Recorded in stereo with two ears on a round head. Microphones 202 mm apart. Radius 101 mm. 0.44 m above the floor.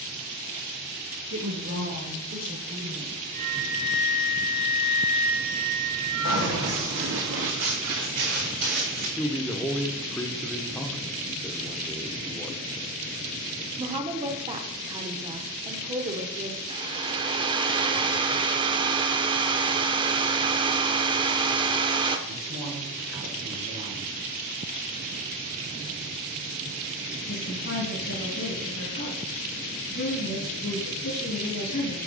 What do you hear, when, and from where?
1.3 s a woman speaking: 55° right (ahead or behind), 1.5 m; by 3.2 s 10° right (ahead or behind), 2.5 m
3.3 s a flute: 30° right (ahead or behind), 2.5 m
6.2 s running footsteps: 65° right (ahead or behind), 3.5 m; by 9.1 s 40° right (ahead or behind), 2 m
9.2 s a man speaking: 5° left (ahead or behind), 0.8 m
13.8 s a woman speaking: 20° right (ahead or behind), 0.9 m
16.7 s a hair dryer: 20° right (ahead or behind), 0.6 m
22.3 s a man speaking: 45° right (ahead or behind), 2 m
27.3 s a woman speaking: 50° left (ahead or behind), 4 m